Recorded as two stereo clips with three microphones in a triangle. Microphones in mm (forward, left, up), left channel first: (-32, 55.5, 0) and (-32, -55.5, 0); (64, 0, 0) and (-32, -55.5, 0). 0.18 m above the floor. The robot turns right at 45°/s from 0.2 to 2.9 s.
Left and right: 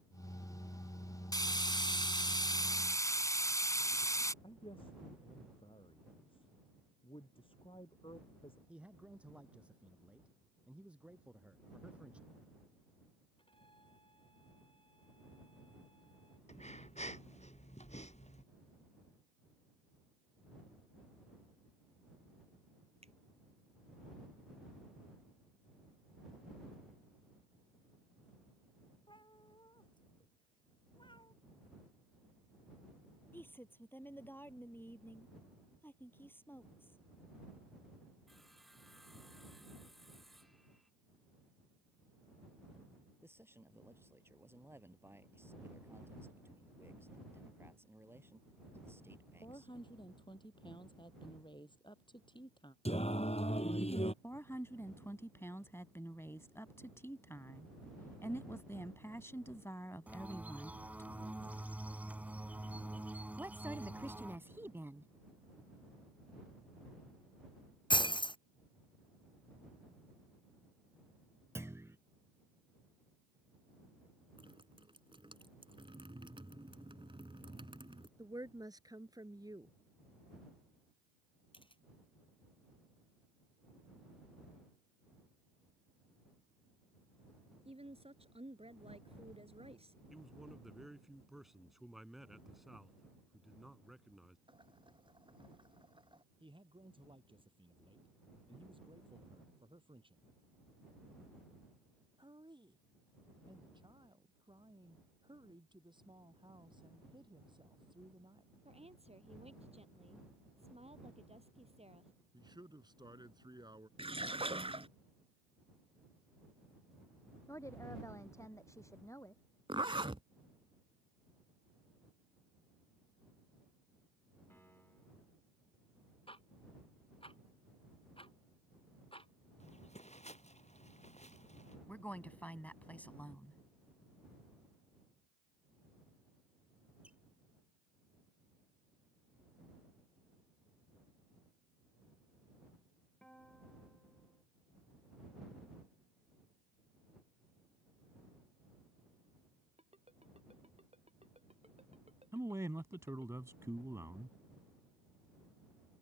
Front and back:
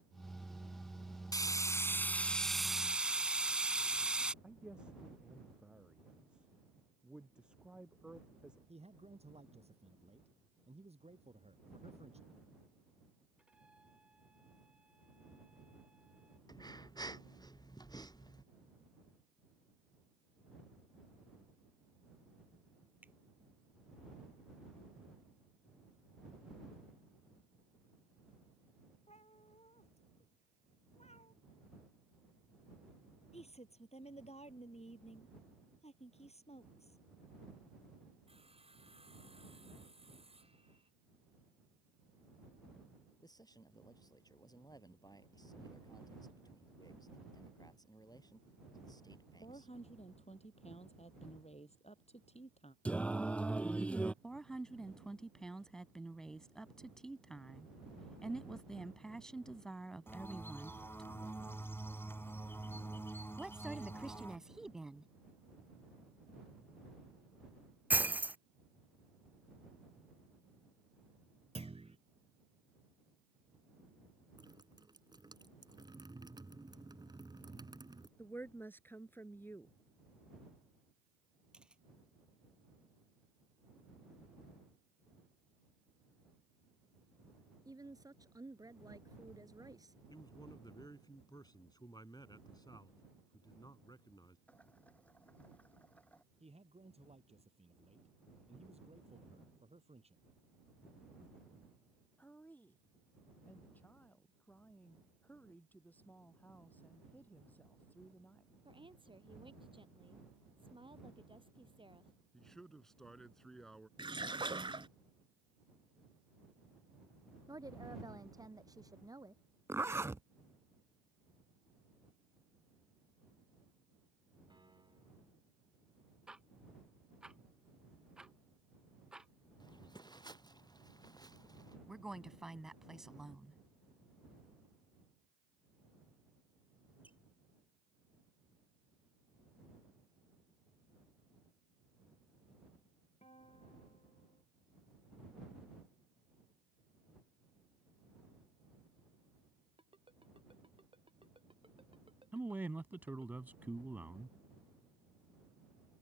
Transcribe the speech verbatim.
I guess the Anvarians would describe Earth as... He had grown to like Josephine of late, and he was grateful to her for her friendship. He sits with them in the garden in the evening. I think he smokes. This session of the legislature was enlivened by a singular contest between Whigs and Democrats in relation to the state banks. four hundred twenty pounds had been raised up to tea time. four hundred twenty pounds had been raised up to tea time, and it was the impassioned desire of everyone to... What sort of a Christian has he been? The word must come from you. Even such unbread-like food as rice. He was one of the very few persons whom I met at the South who did not recognize. He had grown to like Josephine of late, and he was grateful to her for her friendship. Hurry! And the child, crying, hurried to the small house and hid himself through the night. For answer, he winked gently, smiled like a dusky seraph. He should have started three hours. Nor did Arabella intend that she should know it. We're going to find that place alone. Come away and let the turtle doves coo alone.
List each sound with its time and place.
1.3 s frying: 60° left; by 4.3 s 135° left
4.4 s a man speaking: 130° left
8.7 s a man speaking: 170° right
13.4 s a violin: 130° left
16.5 s breathing: 85° left
23.0 s a finger snap: 75° right
29.1 s a cat meowing: 45° left
33.3 s a woman speaking: 20° left
38.3 s sawing: straight behind
43.2 s a man speaking: 25° right
49.4 s a woman speaking: 45° left
52.9 s singing: 110° left
54.2 s a woman speaking: 105° left
60.1 s a bird: 25° right
63.4 s a woman speaking: 75° right
67.9 s breaking glass: 135° left
71.5 s a clunk: 155° right
74.4 s dripping: 110° right
78.2 s a woman speaking: 40° right
81.5 s a camera shutter: 130° left
87.7 s a woman speaking: 100° right
90.1 s a man speaking: 5° right
94.5 s boiling: 45° right
96.4 s a man speaking: 130° right
102.2 s a woman speaking: 45° right
108.7 s a woman speaking: 110° right
112.3 s a man speaking: 55° right
114.0 s a splash: 115° right
117.5 s a woman speaking: 155° left
119.7 s a zipper: 90° right
124.5 s a piano: 160° left
126.3 s ticking: 125° left
129.6 s footsteps: 80° left; by 131.8 s 85° left
131.9 s a woman speaking: 135° left
137.0 s a squeak: 10° right
143.2 s a guitar: 10° left
149.8 s a ringtone: 110° right
152.3 s a man speaking: 95° right